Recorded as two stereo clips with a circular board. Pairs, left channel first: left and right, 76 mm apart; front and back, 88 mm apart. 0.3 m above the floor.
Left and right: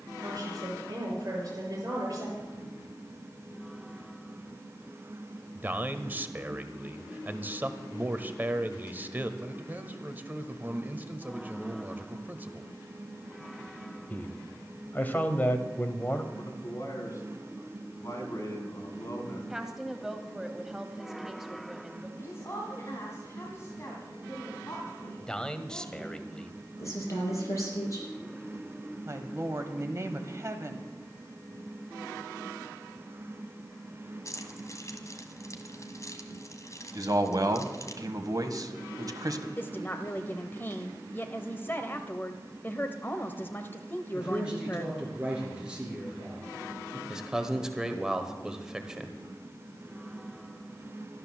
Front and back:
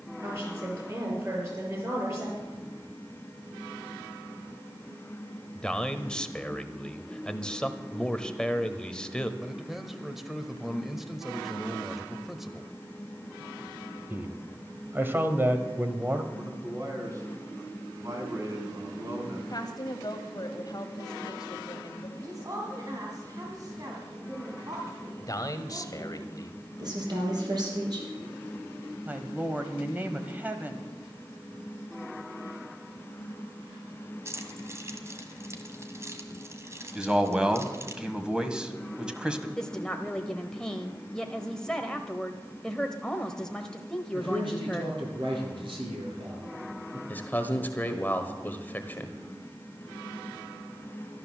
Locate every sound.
0.2 s a woman speaking: 135° right, 6 m
5.5 s a man speaking: 70° right, 1.0 m
9.4 s a man speaking: 100° right, 1.2 m
14.1 s a man speaking: 135° left, 1.4 m
16.3 s a man speaking: 130° left, 3.5 m
19.5 s a woman speaking: 5° right, 1.8 m
22.2 s a woman speaking: 140° left, 3 m
25.2 s a man speaking: 15° left, 1.1 m
26.8 s a woman speaking: 140° left, 6.5 m
29.1 s a woman speaking: 120° right, 1.6 m
34.2 s keys jangling: 125° left, 1.5 m
37.0 s a man speaking: 105° right, 1.5 m
39.6 s a woman speaking: 75° left, 0.9 m
44.1 s a man speaking: 165° right, 4.5 m
47.1 s a man speaking: 20° right, 1.4 m